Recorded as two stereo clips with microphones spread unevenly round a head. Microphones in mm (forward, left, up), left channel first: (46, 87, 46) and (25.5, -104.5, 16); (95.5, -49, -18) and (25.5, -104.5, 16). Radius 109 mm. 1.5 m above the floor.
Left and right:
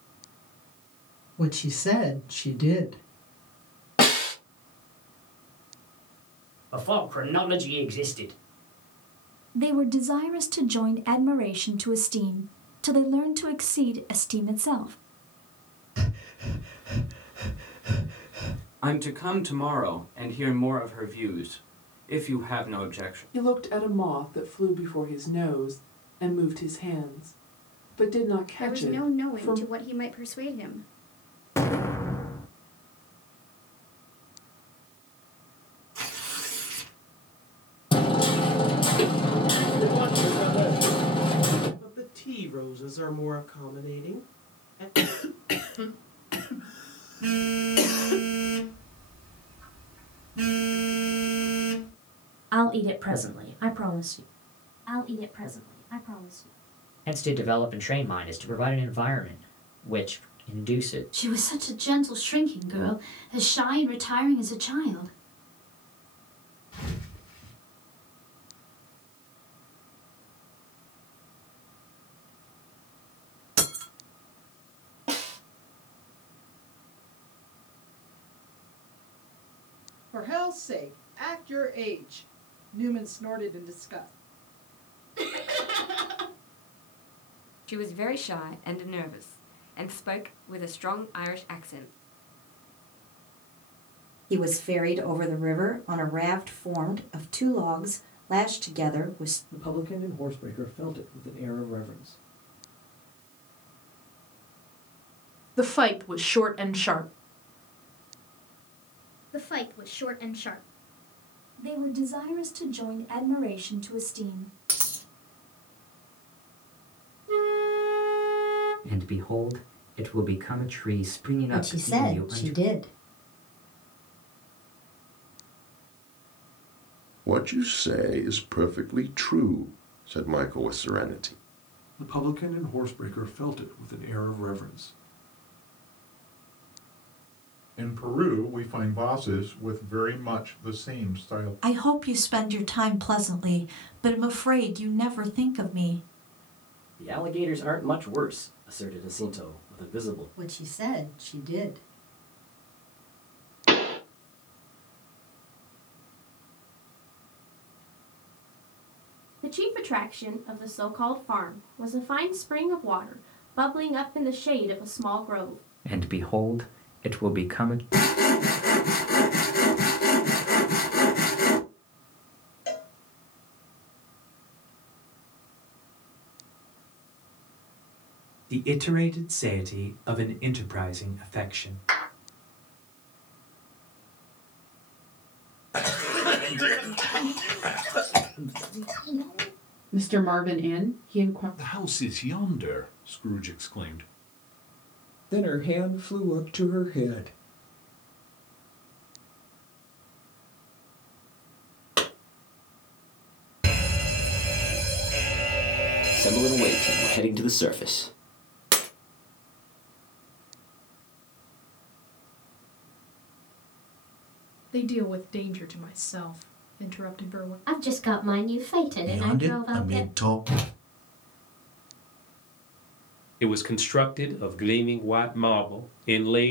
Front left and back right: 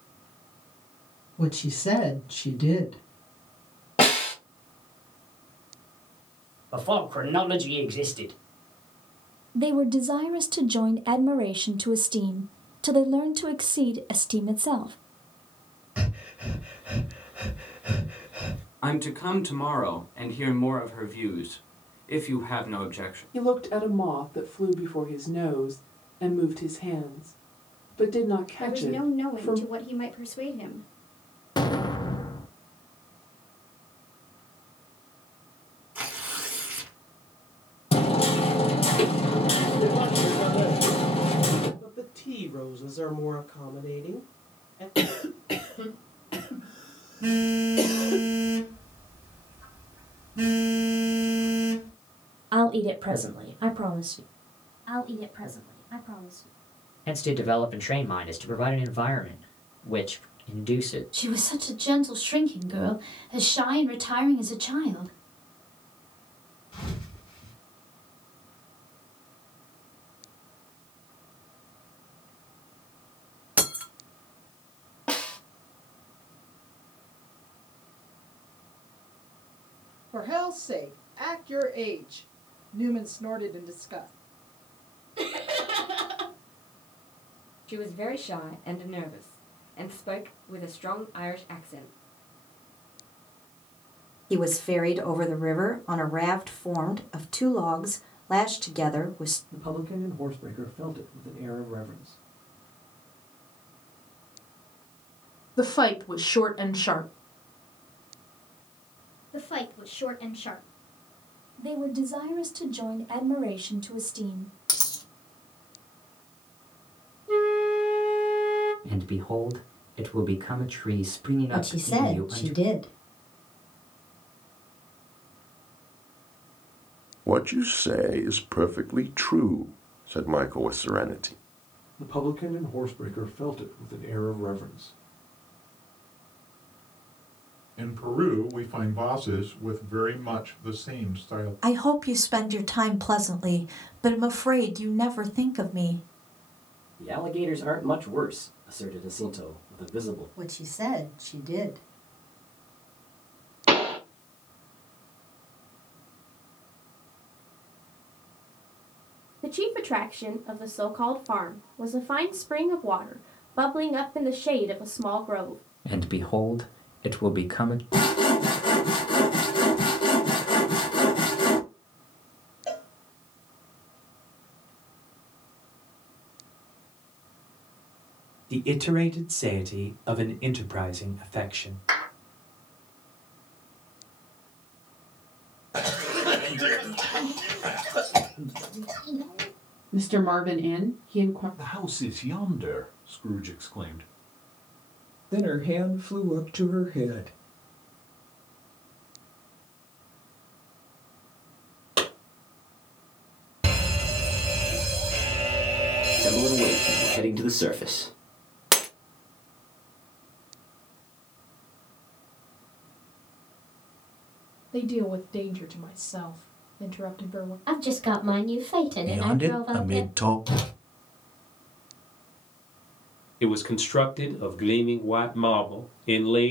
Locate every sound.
1.4 s a woman speaking: 45° left, 1.5 m
4.0 s a snare drum: 60° left, 1.8 m
6.7 s a man speaking: 115° right, 1.7 m
9.6 s a woman speaking: 115° right, 0.5 m
16.0 s breathing: 80° right, 1.2 m
18.8 s a man speaking: 20° right, 1.5 m
23.3 s a woman speaking: 65° left, 1.3 m
28.6 s a woman speaking: 45° left, 0.9 m
31.6 s an explosion: 5° left, 0.5 m
36.0 s tearing paper: 95° right, 1.7 m
37.9 s hammering: 20° left, 0.7 m
41.8 s a woman speaking: 80° left, 1.1 m
45.0 s a cough: 80° left, 1.0 m
47.2 s a phone buzzing: 175° left, 2 m
52.5 s a woman speaking: 135° right, 0.7 m
54.9 s a woman speaking: 175° left, 1.9 m
57.1 s a man speaking: 35° left, 0.7 m
61.1 s a woman speaking: 125° right, 1.8 m
66.7 s a thud: 65° left, 1.2 m
73.6 s breaking glass: 95° right, 0.9 m
75.1 s a snare drum: 40° right, 0.9 m
80.1 s a woman speaking: 95° right, 0.8 m
85.2 s laughter: 125° right, 1.3 m
87.7 s a woman speaking: 85° left, 0.7 m
94.3 s a woman speaking: 45° right, 0.9 m
99.5 s a man speaking: 155° left, 0.6 m
105.6 s a woman speaking: 5° right, 1.0 m
109.3 s a woman speaking: 40° left, 0.9 m
111.6 s a woman speaking: 110° right, 1.6 m
114.7 s a dropped coin: 5° right, 1.0 m
117.3 s a flute: 70° right, 0.9 m
118.8 s a man speaking: 130° right, 1.8 m
121.5 s a woman speaking: 15° left, 1.4 m
127.3 s a man speaking: 70° right, 0.7 m
132.0 s a man speaking: 100° left, 0.9 m
137.8 s a man speaking: 170° right, 1.7 m
141.6 s a woman speaking: 100° right, 0.9 m
147.0 s a man speaking: 170° left, 1.2 m
150.4 s a woman speaking: 85° right, 1.2 m
153.7 s a pop: 155° right, 1.3 m
159.4 s a woman speaking: 90° right, 0.9 m
165.8 s a man speaking: 10° right, 0.7 m
167.9 s sawing: 35° left, 0.6 m
172.7 s a cowbell: 130° left, 0.6 m
178.5 s a man speaking: 140° right, 1.4 m
181.9 s a clap: 125° right, 1.5 m
185.7 s a cough: 160° left, 0.5 m
189.9 s a woman speaking: 150° right, 1.0 m
191.6 s a man speaking: 140° left, 0.6 m
195.3 s a woman speaking: 155° left, 0.8 m
202.0 s a clap: straight behind, 1.7 m
203.6 s a fire alarm: 135° right, 1.7 m
206.2 s a man speaking: 155° left, 0.6 m
208.7 s breaking glass: 80° right, 0.7 m
214.7 s a woman speaking: 110° left, 0.7 m
217.7 s a woman speaking: 125° right, 1.8 m
219.1 s a man speaking: 85° right, 0.7 m
220.5 s a whoosh: 10° right, 0.9 m
223.4 s a man speaking: 55° left, 0.7 m